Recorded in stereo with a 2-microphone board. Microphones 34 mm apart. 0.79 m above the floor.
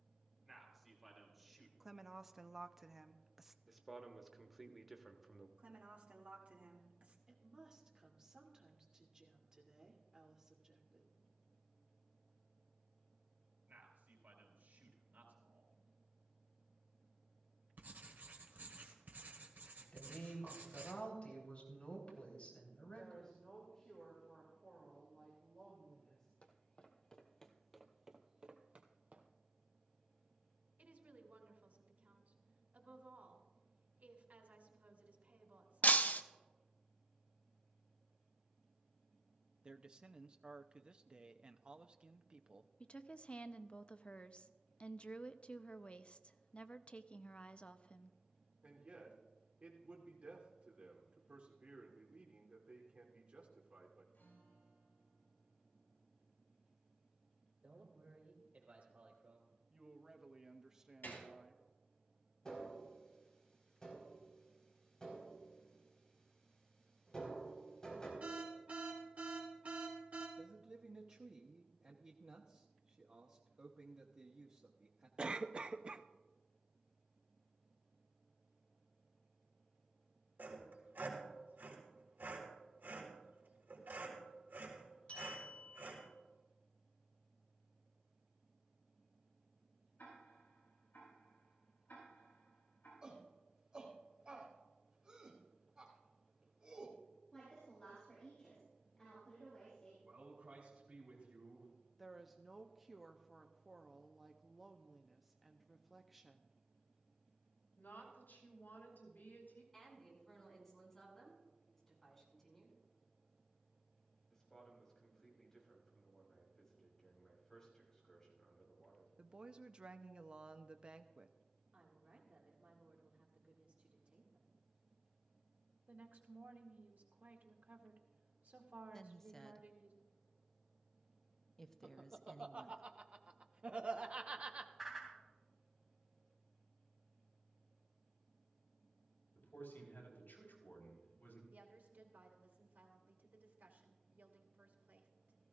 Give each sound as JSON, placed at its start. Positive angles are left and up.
{"t": 0.5, "sound": "a man speaking", "side_deg": -10, "distance_m": 3.0}
{"t": 1.8, "sound": "a woman speaking", "side_deg": -15, "distance_m": 0.6}
{"t": 3.7, "sound": "a man speaking", "side_deg": 0, "distance_m": 1.0}
{"t": 5.6, "sound": "a woman speaking", "side_deg": -50, "distance_m": 2.0}
{"t": 7.3, "sound": "a woman speaking", "side_deg": -25, "distance_m": 2.5}
{"t": 13.7, "sound": "a man speaking", "side_deg": -75, "distance_m": 4.0}
{"t": 17.8, "sound": "writing", "side_deg": -70, "distance_m": 1.4}
{"t": 19.9, "sound": "a woman speaking", "side_deg": 35, "distance_m": 4.0}
{"t": 23.0, "sound": "a woman speaking", "side_deg": 15, "distance_m": 2.5}
{"t": 26.4, "sound": "footsteps", "side_deg": 40, "distance_m": 1.4}
{"t": 30.8, "sound": "a woman speaking", "side_deg": -55, "distance_m": 2.5}
{"t": 35.8, "sound": "breaking glass", "side_deg": 50, "distance_m": 0.5}
{"t": 39.6, "sound": "a man speaking", "side_deg": -30, "distance_m": 0.6}
{"t": 42.8, "sound": "a woman speaking", "side_deg": 35, "distance_m": 0.5}
{"t": 48.6, "sound": "a man speaking", "side_deg": -45, "distance_m": 3.0}
{"t": 54.1, "sound": "a guitar", "side_deg": 65, "distance_m": 6.0}
{"t": 57.6, "sound": "a man speaking", "side_deg": -50, "distance_m": 3.5}
{"t": 59.7, "sound": "a man speaking", "side_deg": -20, "distance_m": 0.9}
{"t": 61.0, "sound": "a gunshot", "side_deg": 70, "distance_m": 2.5}
{"t": 62.5, "sound": "tapping", "side_deg": 20, "distance_m": 4.0}
{"t": 68.2, "sound": "an alarm", "side_deg": -50, "distance_m": 3.0}
{"t": 70.4, "sound": "a man speaking", "side_deg": -40, "distance_m": 0.9}
{"t": 75.2, "sound": "a cough", "side_deg": -30, "distance_m": 0.5}
{"t": 80.4, "sound": "sawing", "side_deg": -80, "distance_m": 4.0}
{"t": 85.1, "sound": "a bell", "side_deg": 40, "distance_m": 4.5}
{"t": 90.0, "sound": "ticking", "side_deg": 60, "distance_m": 7.0}
{"t": 93.0, "sound": "a shout", "side_deg": -25, "distance_m": 6.0}
{"t": 97.3, "sound": "a woman speaking", "side_deg": 20, "distance_m": 5.5}
{"t": 100.0, "sound": "a man speaking", "side_deg": -45, "distance_m": 3.5}
{"t": 102.0, "sound": "a woman speaking", "side_deg": -5, "distance_m": 0.6}
{"t": 107.8, "sound": "a woman speaking", "side_deg": 75, "distance_m": 5.0}
{"t": 109.7, "sound": "a woman speaking", "side_deg": 10, "distance_m": 6.0}
{"t": 114.3, "sound": "a man speaking", "side_deg": 10, "distance_m": 5.5}
{"t": 119.2, "sound": "a woman speaking", "side_deg": -30, "distance_m": 0.5}
{"t": 121.7, "sound": "a woman speaking", "side_deg": -45, "distance_m": 1.8}
{"t": 125.9, "sound": "a woman speaking", "side_deg": -60, "distance_m": 2.0}
{"t": 128.9, "sound": "a woman speaking", "side_deg": 15, "distance_m": 0.6}
{"t": 131.8, "sound": "laughter", "side_deg": -40, "distance_m": 0.9}
{"t": 134.8, "sound": "a whoosh", "side_deg": -10, "distance_m": 3.5}
{"t": 139.3, "sound": "a man speaking", "side_deg": 80, "distance_m": 4.5}
{"t": 141.5, "sound": "a woman speaking", "side_deg": -70, "distance_m": 2.5}